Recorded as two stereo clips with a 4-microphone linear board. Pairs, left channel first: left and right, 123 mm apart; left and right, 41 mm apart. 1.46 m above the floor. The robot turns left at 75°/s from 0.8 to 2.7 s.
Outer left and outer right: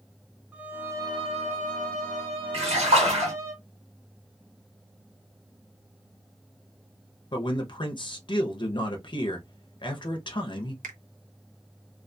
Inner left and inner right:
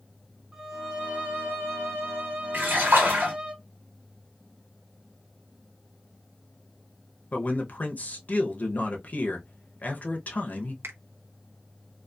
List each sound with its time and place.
0.5 s a violin: 15° right, 0.8 m; by 3.5 s 155° right, 0.8 m
2.5 s a splash: 55° right (ahead or behind), 1.7 m; by 3.3 s 60° right (ahead or behind), 1.7 m
7.3 s a man speaking: 40° left (ahead or behind), 0.6 m
10.8 s a finger snap: 85° right, 0.7 m